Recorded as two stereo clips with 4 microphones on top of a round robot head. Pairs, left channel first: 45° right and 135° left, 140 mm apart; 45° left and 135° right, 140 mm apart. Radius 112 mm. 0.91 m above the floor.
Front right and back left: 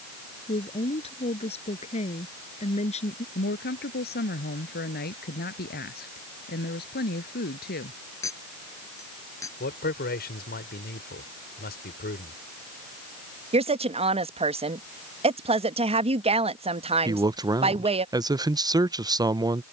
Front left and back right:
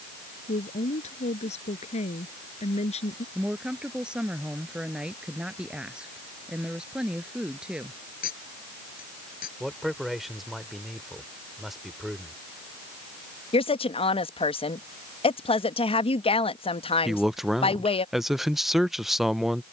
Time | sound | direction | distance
0.5 | a woman speaking | 5° left | ?
3.4 | a woman speaking | 50° right | ?
8.2 | a clink | 25° left | ?
9.6 | a man speaking | 45° right | ?
13.5 | a woman speaking | 90° left | ?
17.1 | a man speaking | 140° left | ?